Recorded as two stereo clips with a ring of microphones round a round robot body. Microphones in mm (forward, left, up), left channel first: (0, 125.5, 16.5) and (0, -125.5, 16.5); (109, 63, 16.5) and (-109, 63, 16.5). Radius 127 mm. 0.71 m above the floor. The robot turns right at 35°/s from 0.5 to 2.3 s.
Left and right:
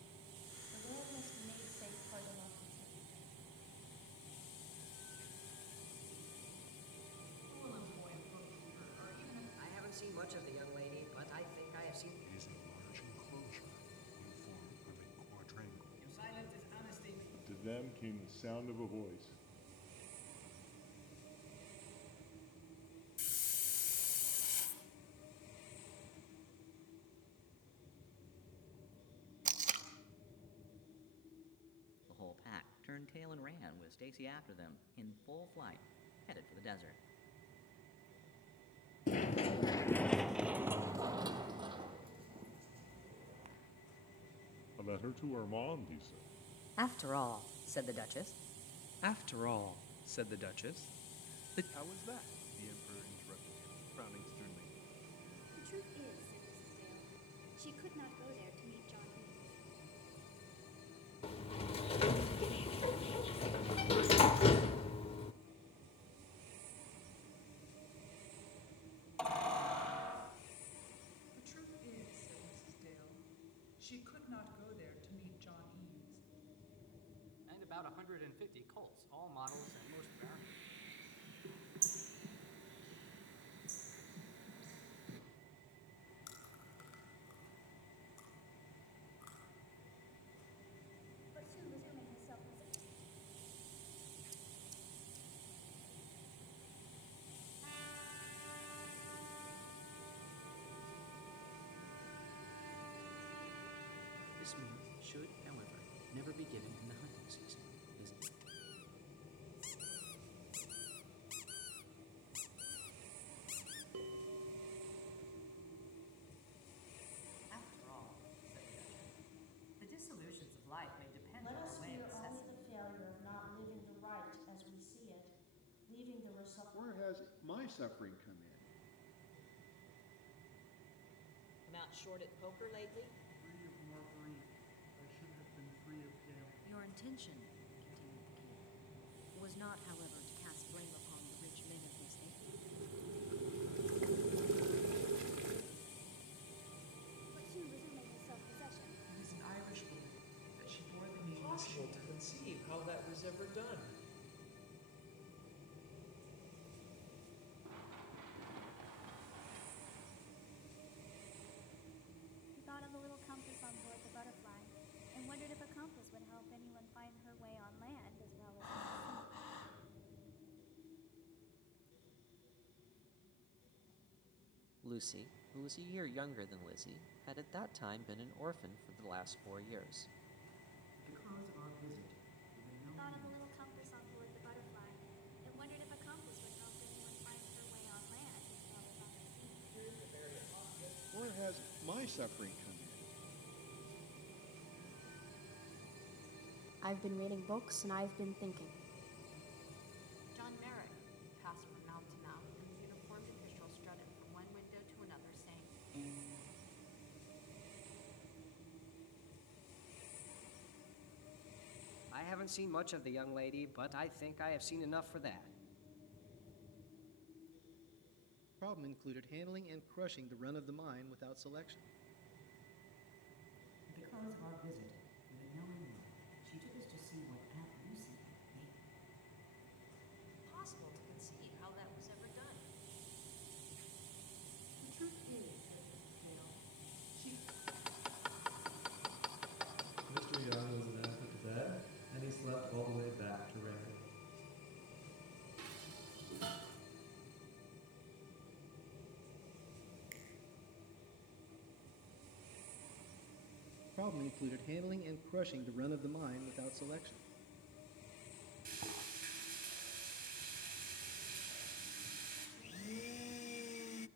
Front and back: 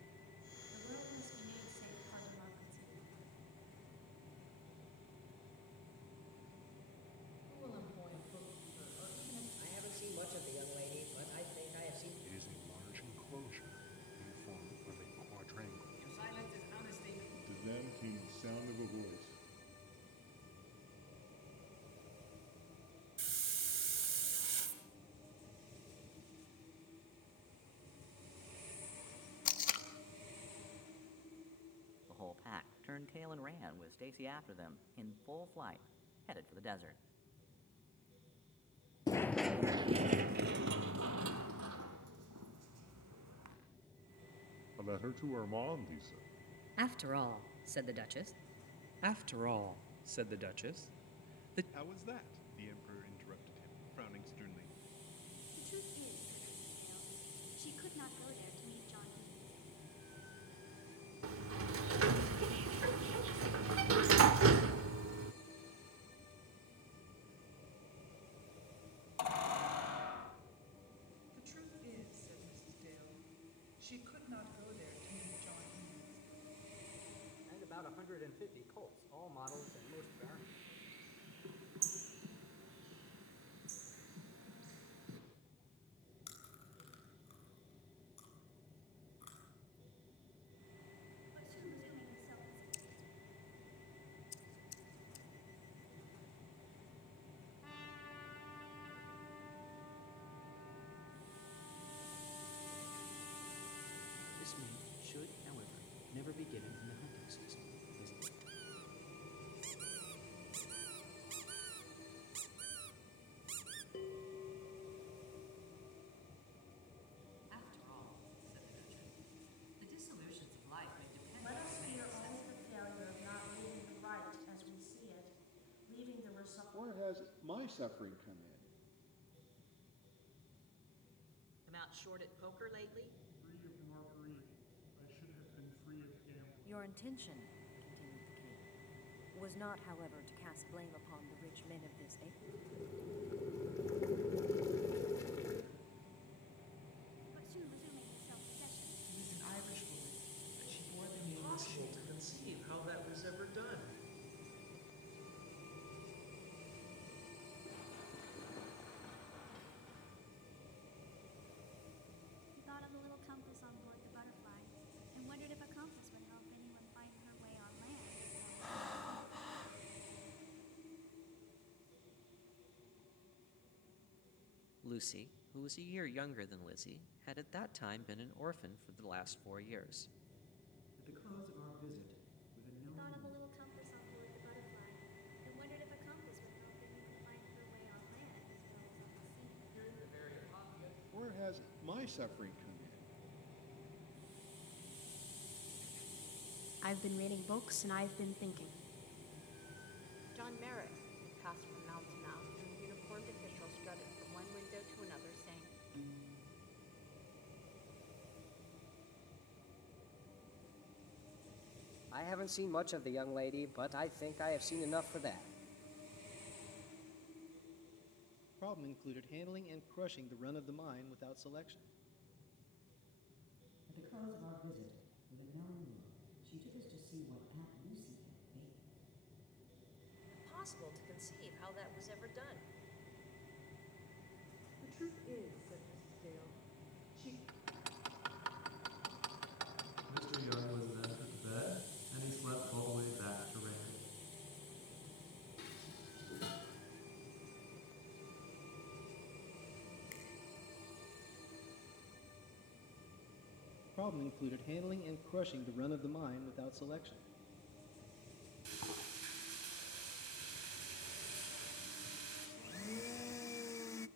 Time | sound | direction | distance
0.7 | a woman speaking | 145° left | 5 m
7.5 | a woman speaking | 75° right | 4 m
9.6 | a man speaking | 120° right | 3.5 m
12.2 | a man speaking | 100° left | 1.3 m
16.0 | a man speaking | 35° left | 5.5 m
17.3 | a man speaking | 175° left | 1.5 m
23.2 | a hiss | 150° left | 2.5 m
29.4 | tape being pulled | 40° right | 1.6 m
32.1 | a man speaking | 105° left | 1.0 m
39.1 | running footsteps | 60° left | 0.8 m
44.8 | a man speaking | 130° left | 0.7 m
46.8 | a man speaking | 165° left | 0.8 m
49.0 | a man speaking | 140° left | 0.7 m
51.7 | a man speaking | 15° left | 0.8 m
55.6 | a woman speaking | 30° right | 2 m
61.2 | a sliding door | 160° left | 0.7 m
67.0 | a squeak | 5° left | 10 m
71.3 | a woman speaking | 140° left | 4.5 m
77.5 | a man speaking | 80° right | 1.7 m
79.5 | a bird | 135° right | 3.5 m
86.3 | chewing | 60° left | 7.5 m
91.3 | a woman speaking | 170° left | 5 m
92.7 | scissors | 15° right | 2 m
97.6 | a trumpet | 90° right | 6 m
104.4 | a man speaking | 50° right | 2.5 m
108.2 | a squeak | 150° left | 0.9 m
113.9 | a bell | 60° right | 3 m
117.5 | a man speaking | 170° left | 6 m
121.4 | a woman speaking | 25° left | 5 m
126.7 | a man speaking | 120° left | 1.7 m
131.7 | a man speaking | 155° left | 2 m
133.4 | a man speaking | straight ahead | 9.5 m
136.7 | a woman speaking | 80° left | 1.5 m
142.4 | boiling | 80° right | 1.9 m
147.3 | a woman speaking | 165° right | 1.7 m
149.1 | a woman speaking | 50° right | 4.5 m
151.2 | a woman speaking | 155° left | 3 m
157.7 | running footsteps | 65° right | 5 m
162.6 | a woman speaking | 175° left | 1.3 m
168.6 | breathing | 90° left | 4 m
174.8 | a man speaking | 25° right | 0.5 m
181.0 | a woman speaking | 60° right | 6.5 m
182.9 | a woman speaking | 125° right | 2.5 m
189.7 | a woman speaking | 25° right | 3.5 m
191.1 | a man speaking | 140° right | 1.0 m
196.8 | a woman speaking | 20° right | 1.0 m
200.3 | a woman speaking | 95° left | 2 m
205.9 | a piano | 155° right | 2.0 m
212.1 | a man speaking | 75° left | 0.9 m
218.6 | a man speaking | 50° right | 0.7 m
223.9 | a woman speaking | 110° right | 4.5 m
230.3 | a woman speaking | 90° left | 3.5 m
234.8 | a woman speaking | 90° right | 2.5 m
237.5 | hammering | 175° right | 2.5 m
240.1 | a man speaking | 150° right | 7.5 m
245.6 | dishes clattering | 55° right | 1.4 m
250.1 | a finger snap | 45° right | 6 m
254.0 | a man speaking | 50° right | 1.0 m
258.6 | frying | 145° right | 6 m
262.6 | a blender | 65° left | 0.7 m